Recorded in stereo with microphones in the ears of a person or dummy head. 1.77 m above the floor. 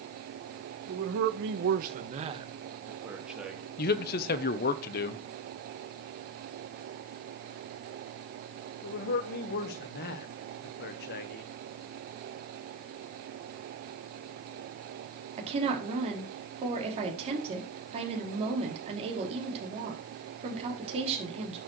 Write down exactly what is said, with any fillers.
It would hurt me worse than that. You hypnotists have your work to do. It would hurt me worse than that, declared Shaggy. I cannot run, for if I attempt it, I am in a moment unable even to walk, from palpitation and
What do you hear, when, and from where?
0.9 s a man speaking: 50° right (ahead or behind), 1.7 m; by 3.6 s 5° right (ahead or behind), 3 m
3.8 s a man speaking: 45° left (ahead or behind), 1.1 m
8.8 s a man speaking: 50° left (ahead or behind), 1.3 m
15.4 s a woman speaking: 35° right (ahead or behind), 4.5 m